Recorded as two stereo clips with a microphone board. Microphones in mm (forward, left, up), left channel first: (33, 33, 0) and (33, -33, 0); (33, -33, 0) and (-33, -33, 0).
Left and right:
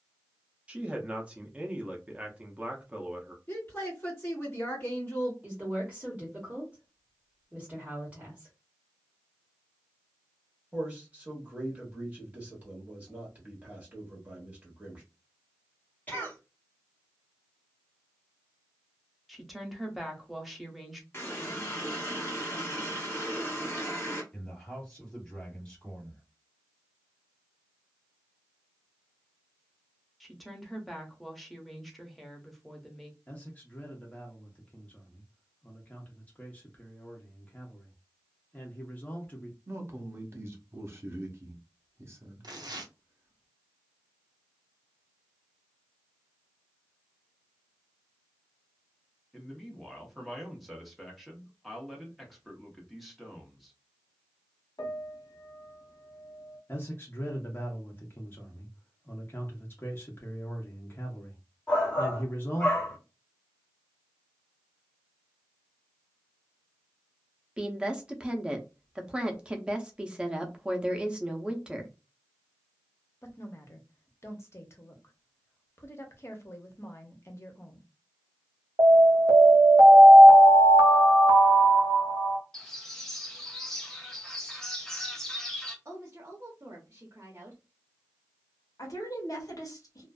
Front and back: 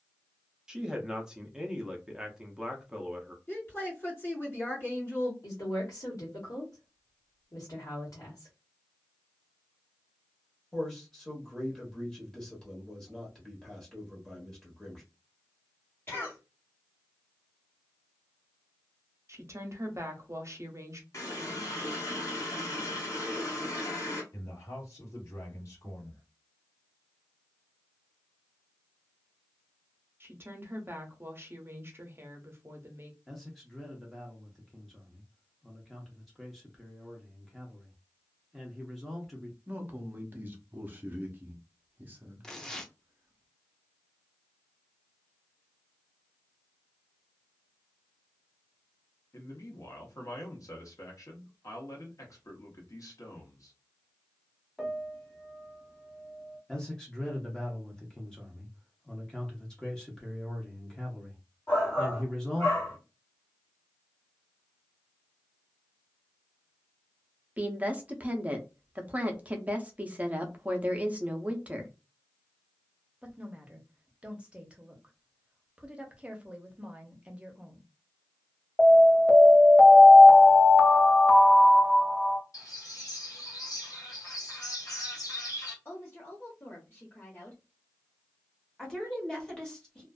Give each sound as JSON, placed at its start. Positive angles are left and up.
{"t": 0.7, "sound": "a man speaking", "azimuth_deg": -120, "distance_m": 0.5}
{"t": 3.5, "sound": "a woman speaking", "azimuth_deg": 40, "distance_m": 1.7}
{"t": 5.4, "sound": "a woman speaking", "azimuth_deg": -20, "distance_m": 1.1}
{"t": 10.7, "sound": "a man speaking", "azimuth_deg": -70, "distance_m": 1.2}
{"t": 16.1, "sound": "a cough", "azimuth_deg": 40, "distance_m": 1.6}
{"t": 19.3, "sound": "a woman speaking", "azimuth_deg": 180, "distance_m": 0.7}
{"t": 21.1, "sound": "a running tap", "azimuth_deg": 35, "distance_m": 1.4}
{"t": 24.3, "sound": "a man speaking", "azimuth_deg": 20, "distance_m": 1.9}
{"t": 30.2, "sound": "a woman speaking", "azimuth_deg": 180, "distance_m": 0.7}
{"t": 33.3, "sound": "a man speaking", "azimuth_deg": 95, "distance_m": 0.6}
{"t": 39.7, "sound": "a man speaking", "azimuth_deg": -125, "distance_m": 0.8}
{"t": 42.4, "sound": "tearing paper", "azimuth_deg": -80, "distance_m": 0.5}
{"t": 49.3, "sound": "a man speaking", "azimuth_deg": 0, "distance_m": 0.9}
{"t": 54.8, "sound": "a piano", "azimuth_deg": 95, "distance_m": 0.6}
{"t": 56.7, "sound": "a man speaking", "azimuth_deg": 75, "distance_m": 0.6}
{"t": 61.7, "sound": "a shout", "azimuth_deg": 30, "distance_m": 1.6}
{"t": 67.6, "sound": "a woman speaking", "azimuth_deg": -150, "distance_m": 0.5}
{"t": 73.2, "sound": "a woman speaking", "azimuth_deg": 115, "distance_m": 0.7}
{"t": 78.8, "sound": "an alarm", "azimuth_deg": -75, "distance_m": 0.8}
{"t": 82.5, "sound": "a bird", "azimuth_deg": 10, "distance_m": 0.8}
{"t": 85.8, "sound": "a woman speaking", "azimuth_deg": -55, "distance_m": 0.9}
{"t": 88.8, "sound": "a woman speaking", "azimuth_deg": 80, "distance_m": 1.0}